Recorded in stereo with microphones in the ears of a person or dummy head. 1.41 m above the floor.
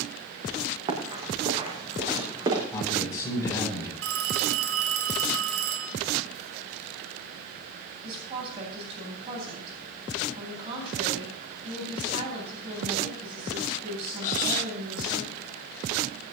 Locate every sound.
0.9 s running footsteps: 35° right (ahead or behind), 5.5 m; by 2.6 s 25° right (ahead or behind), 5.5 m
2.7 s a man speaking: 15° left (ahead or behind), 8.5 m
4.0 s a phone ringing: 80° right, 3.5 m
8.0 s a woman speaking: 30° right (ahead or behind), 10 m
14.2 s cutlery clinking: 45° left (ahead or behind), 1.6 m